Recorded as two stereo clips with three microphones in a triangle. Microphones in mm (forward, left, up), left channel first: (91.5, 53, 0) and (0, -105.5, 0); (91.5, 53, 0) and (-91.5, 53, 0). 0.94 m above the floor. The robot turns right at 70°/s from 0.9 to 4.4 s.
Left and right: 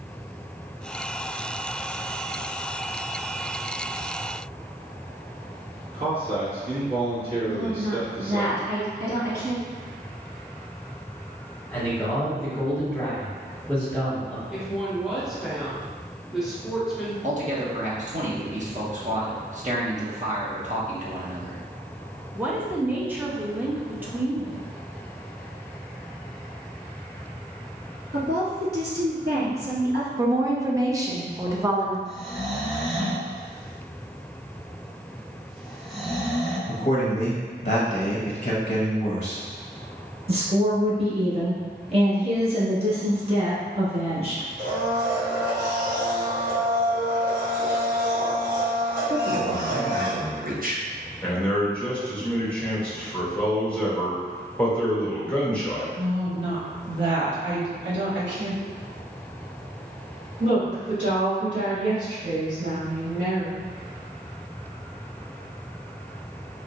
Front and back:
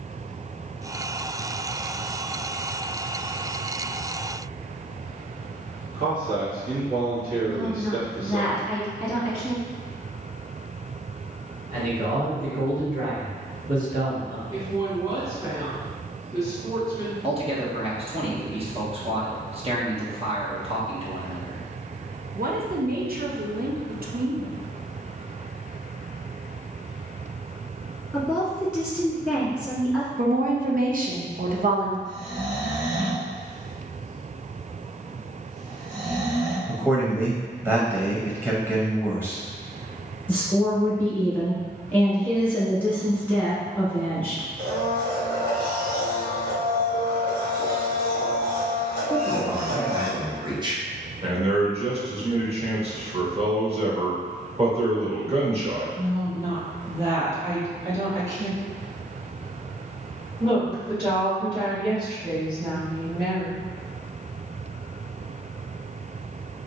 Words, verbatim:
Cossacks involuntarily Oh, not stepped that. aside. I I don't I can't And the god of the golden dragon was dumb of If it. one was found, the sportsman Altogether, perhaps twenty of the beast folk squatted, staring into the fire or talking to one another. What is the nature of the link between them? Above the distant banks on the up For more information or to volunteer. Accordingly, that day it kept getting worse. The score would be even, and his and the distant's death avenged. That's a line I wouldn't reach. And there are just as many chances for a fellow as ever, but they're a little gun shy. No, not that. I, I don't, I can't. Look, the doll who died yesterday is now being married.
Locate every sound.
5.9 s a man speaking: 145° right, 2.0 m
7.4 s a woman speaking: 100° right, 1.9 m
11.7 s a man speaking: 140° left, 1.5 m
14.5 s a woman speaking: 160° left, 0.8 m
17.2 s a man speaking: 140° right, 0.8 m
22.4 s a woman speaking: 165° left, 0.6 m
28.1 s a woman speaking: 95° right, 1.5 m
30.2 s a woman speaking: 175° left, 0.6 m
32.0 s snoring: 150° left, 1.1 m
36.7 s a man speaking: 100° left, 0.6 m
40.3 s a woman speaking: 75° right, 1.2 m
44.6 s a blender: 150° right, 1.4 m
49.1 s a man speaking: 125° right, 0.7 m
51.2 s a man speaking: 140° left, 0.9 m
55.9 s a woman speaking: 130° right, 1.6 m
60.4 s a woman speaking: 120° right, 1.6 m